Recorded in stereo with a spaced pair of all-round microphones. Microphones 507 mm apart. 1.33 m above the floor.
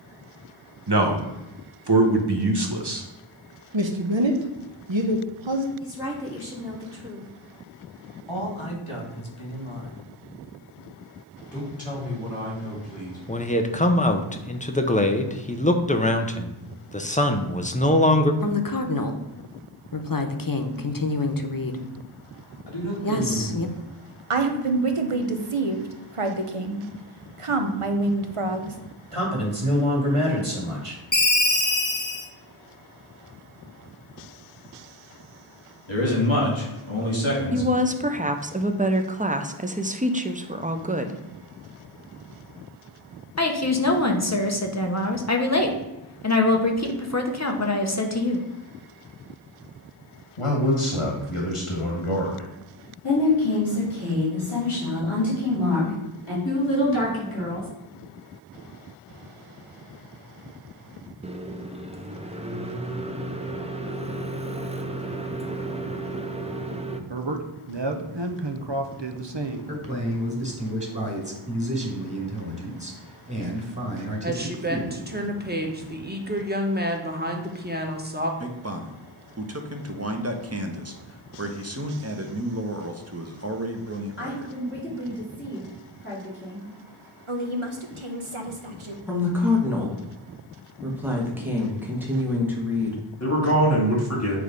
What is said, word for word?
No, for it would be useless. Mister Bennett, you look puzzled. He's right that you should know the truth. All I've done has been in line. Don't tell me what I know, please. When he had come out into the glade, he looked around him. The sun was no longer... From the cardinal, replied the king, continuing to read. I do not yes, yep. I have been wickedly deceived, cried the king. Come, my winged frogs. Competence no longer mattered so much. There isn't much, only seconds. He was perhaps of a better class, as his features were all good. I accuse no one, sir, said Danglars. I relate, and I will repeat before the count what I have said to you. While one slept, the other stood on guard. Then there came Sir Kay, the seneschal, unto King Mark, and two little darkened girls. Neb and Pencroft did the same. Her playing was distinguished by its musicianly intelligence and fine artistic. As she bent to turn a page, the eager young man behind the piano saw McBon, who took him to Wyandotte, Kansas, where he soon added new laurels to his already brilliant career. I have been wickedly deceived, cried the king. Only you must obtain satisfaction. From the cardinal, replied the king, continuing to read. They were gone and would forget.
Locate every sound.
0.9 s a man speaking: 50° right (ahead or behind), 1.2 m
3.7 s a man speaking: 60° right (ahead or behind), 0.8 m
5.8 s a woman speaking: 5° right (ahead or behind), 0.9 m
8.3 s a man speaking: 65° left (ahead or behind), 2 m
11.5 s a woman speaking: 15° left (ahead or behind), 4 m
13.3 s a man speaking: 15° left (ahead or behind), 0.7 m
18.4 s a woman speaking: 40° left (ahead or behind), 0.8 m
22.7 s a man speaking: 50° left (ahead or behind), 2.0 m
24.3 s a woman speaking: 80° right, 0.9 m
29.1 s a man speaking: 85° right, 2.5 m
31.1 s a ringtone: 35° left (ahead or behind), 0.8 m
35.9 s a man speaking: 55° left (ahead or behind), 3.5 m
37.5 s a woman speaking: 15° right (ahead or behind), 0.6 m
43.4 s a woman speaking: 30° left (ahead or behind), 1.0 m
50.4 s a man speaking: 75° left (ahead or behind), 1.4 m
53.0 s a woman speaking: 50° left (ahead or behind), 3.5 m
56.5 s a woman speaking: 25° left (ahead or behind), 3 m
61.2 s a microwave: 15° right (ahead or behind), 0.5 m
67.1 s a man speaking: 55° right (ahead or behind), 0.9 m
69.7 s a man speaking: 15° right (ahead or behind), 1.9 m
74.2 s a woman speaking: 20° right (ahead or behind), 1.1 m
78.4 s a man speaking: 30° right (ahead or behind), 0.9 m
84.2 s a woman speaking: 20° left (ahead or behind), 3 m
87.3 s a woman speaking: 70° right (ahead or behind), 1.1 m
89.1 s a woman speaking: 5° right (ahead or behind), 1.6 m
93.2 s a man speaking: 30° left (ahead or behind), 2 m